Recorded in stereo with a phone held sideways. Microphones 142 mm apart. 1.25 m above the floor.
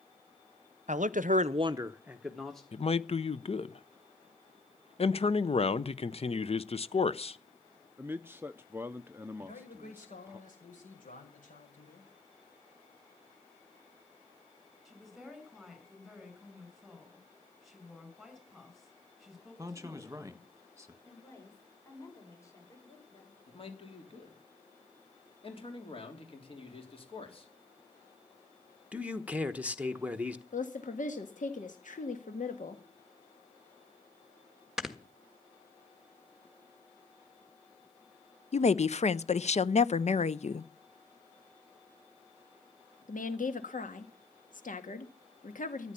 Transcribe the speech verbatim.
I looked at her in wonder and could not... It might do you good. And turning round, he continued his discourse. Amid such violent animosity... Married the great scholar, Miss Lucy, driving the child to her? She was very quiet and very common soul. She wore a white puff. She spoke... Pancho is right. So. It might do you good. And turning round, he continued his discourse. Do you care to state where these... The list of provisions taken is truly formidable. You may be friends, but he shall never marry you. The man gave a cry, staggered, recovered himself.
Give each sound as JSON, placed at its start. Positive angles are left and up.
{"t": 0.9, "sound": "a man speaking", "side_deg": -60, "distance_m": 0.8}
{"t": 2.7, "sound": "a man speaking", "side_deg": 45, "distance_m": 0.8}
{"t": 8.0, "sound": "a man speaking", "side_deg": -15, "distance_m": 0.6}
{"t": 9.4, "sound": "a man speaking", "side_deg": 70, "distance_m": 6.5}
{"t": 14.8, "sound": "a woman speaking", "side_deg": 0, "distance_m": 6.5}
{"t": 19.6, "sound": "a man speaking", "side_deg": -20, "distance_m": 1.7}
{"t": 21.0, "sound": "a woman speaking", "side_deg": 20, "distance_m": 6.0}
{"t": 23.5, "sound": "a man speaking", "side_deg": 40, "distance_m": 3.0}
{"t": 28.9, "sound": "a man speaking", "side_deg": -10, "distance_m": 1.1}
{"t": 30.5, "sound": "a woman speaking", "side_deg": 65, "distance_m": 1.6}
{"t": 34.8, "sound": "snoring", "side_deg": 0, "distance_m": 1.5}
{"t": 38.5, "sound": "a woman speaking", "side_deg": 55, "distance_m": 0.6}
{"t": 43.1, "sound": "a woman speaking", "side_deg": 70, "distance_m": 1.8}